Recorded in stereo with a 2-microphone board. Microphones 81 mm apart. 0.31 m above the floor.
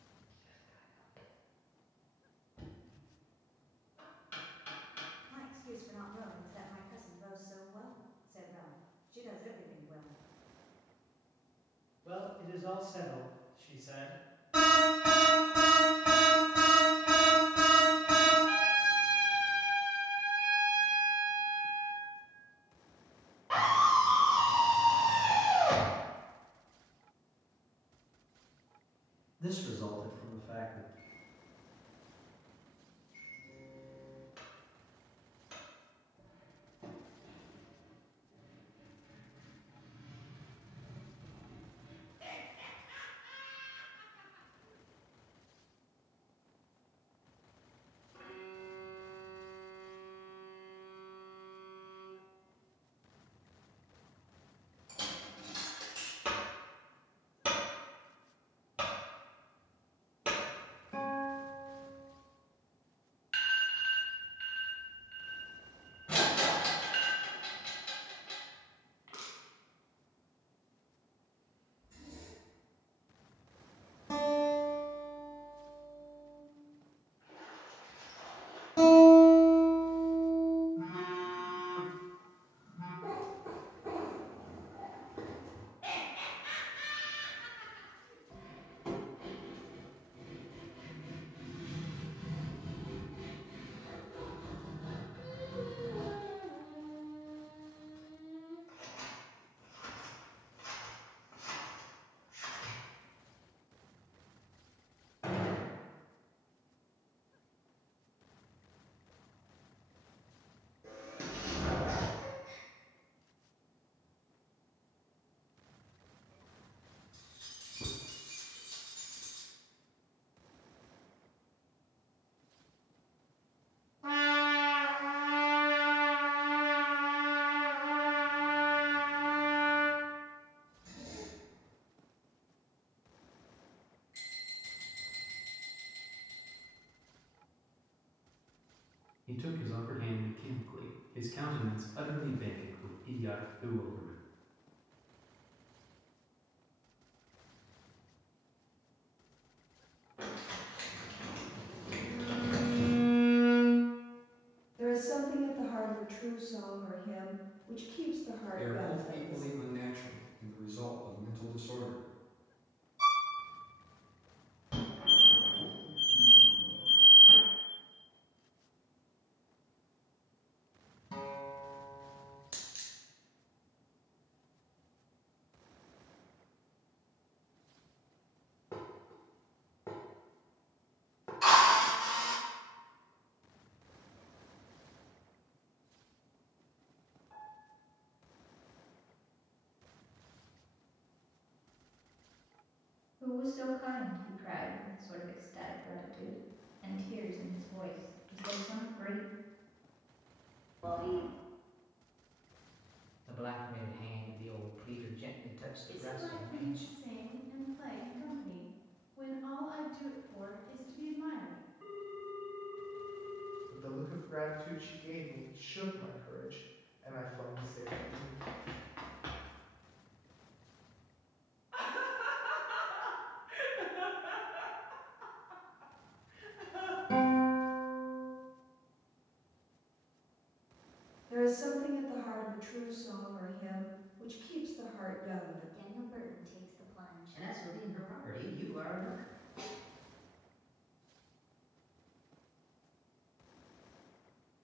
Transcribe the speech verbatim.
My excuse for not knowing is that my cousin rows so well, said Ralph. She does everything well. Well, it is all settled, she said. This resulted from the fact that he took his offered hand mechanically, his countenance utterly vacant with idiotic bewilderment. There is something at the heart of a true song or hymn which keeps the heart they are both equally unnatural and the result of mental disorder. Who was so kind? He cried with a sort of ecstatic gratitude, and tears in his voice, as though some great... Bobby! The black-red hand of the old pleader gently touched the breast of the man. It's like me to sing and play in company, when all I do it for is to be admired. But the look of gratitude she gave me shook my courage, and I flung the saber beneath. There is something at the heart of a true song or hymn which keeps the heart young. But Daniel Burton takes the plunge. And as for being her property, you are a hooker.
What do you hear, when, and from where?
0.3 s whispering: 20° left (ahead or behind), 1.1 m
2.6 s knocking: 20° left (ahead or behind), 1.3 m
5.3 s a woman speaking: 25° right (ahead or behind), 1.0 m
12.1 s a man speaking: centre (ahead or behind), 1.7 m
14.5 s an alarm: 15° right (ahead or behind), 1.8 m
18.5 s a trumpet: 15° right (ahead or behind), 0.5 m
23.5 s a scream: centre (ahead or behind), 1.0 m
29.4 s a man speaking: 20° left (ahead or behind), 1.7 m
30.9 s a microwave: 15° left (ahead or behind), 1.1 m
34.4 s a clunk: 5° right (ahead or behind), 2.0 m
36.2 s cutlery clinking: 60° right (ahead or behind), 1.4 m
42.2 s laughter: 15° right (ahead or behind), 1.1 m
48.1 s a violin: 25° left (ahead or behind), 0.6 m
54.9 s a dropped coin: 65° right (ahead or behind), 1.4 m
56.2 s a clunk: 15° right (ahead or behind), 1.8 m
60.9 s a guitar: 40° left (ahead or behind), 0.8 m
63.3 s an alarm: 15° left (ahead or behind), 1.0 m
66.1 s a rattle: 15° left (ahead or behind), 1.0 m
69.1 s crushing: 40° right (ahead or behind), 0.9 m
71.8 s a zipper: 50° right (ahead or behind), 2.0 m
74.1 s a guitar: 35° left (ahead or behind), 0.6 m
77.2 s a splash: 45° left (ahead or behind), 1.6 m
78.8 s a guitar: 50° left (ahead or behind), 0.9 m
80.8 s a phone buzzing: 45° left (ahead or behind), 0.9 m
83.0 s a cat meowing: 30° right (ahead or behind), 1.1 m
85.8 s laughter: 20° left (ahead or behind), 1.8 m
88.3 s cutlery clinking: 5° left (ahead or behind), 1.6 m
95.2 s singing: 30° right (ahead or behind), 1.7 m
98.7 s scissors: 35° left (ahead or behind), 1.1 m
105.2 s a gunshot: 40° left (ahead or behind), 0.8 m
110.8 s an explosion: 35° right (ahead or behind), 1.4 m
112.2 s a gasp: 45° right (ahead or behind), 1.3 m
117.1 s keys jangling: 60° right (ahead or behind), 1.2 m
124.0 s a trumpet: 55° right (ahead or behind), 1.1 m
130.7 s a zipper: 50° right (ahead or behind), 1.0 m
134.1 s tapping: 40° right (ahead or behind), 2.0 m
139.3 s a man speaking: 25° right (ahead or behind), 1.0 m
150.2 s crumpling: 20° right (ahead or behind), 1.2 m
152.0 s a violin: 10° right (ahead or behind), 0.6 m
154.8 s a woman speaking: 10° left (ahead or behind), 1.7 m
158.6 s a man speaking: 25° right (ahead or behind), 1.5 m
163.0 s a violin: 50° right (ahead or behind), 0.8 m
164.7 s a fire alarm: 10° right (ahead or behind), 1.8 m
171.1 s a guitar: 75° left (ahead or behind), 0.5 m
172.5 s a dropped coin: 25° right (ahead or behind), 0.5 m
178.7 s dishes clattering: 35° left (ahead or behind), 0.8 m
181.4 s a drill: centre (ahead or behind), 1.6 m
187.3 s a piano: centre (ahead or behind), 1.1 m
193.2 s a woman speaking: 5° right (ahead or behind), 1.4 m
198.3 s crushing: 25° right (ahead or behind), 0.5 m
200.8 s a toilet flushing: 20° right (ahead or behind), 0.7 m
203.3 s a man speaking: 15° left (ahead or behind), 0.9 m
205.9 s a woman speaking: 10° right (ahead or behind), 1.4 m
211.8 s a ringtone: 10° right (ahead or behind), 1.0 m
213.7 s a man speaking: 25° left (ahead or behind), 1.0 m
217.6 s running footsteps: 20° left (ahead or behind), 1.6 m; by 219.6 s 55° right (ahead or behind), 1.2 m
221.7 s laughter: 15° right (ahead or behind), 0.9 m
227.1 s a guitar: 80° left, 1.1 m
231.3 s a woman speaking: 55° right (ahead or behind), 1.6 m
235.7 s a woman speaking: centre (ahead or behind), 1.1 m
237.3 s a man speaking: 25° right (ahead or behind), 1.6 m
239.6 s a snare drum: 10° right (ahead or behind), 1.3 m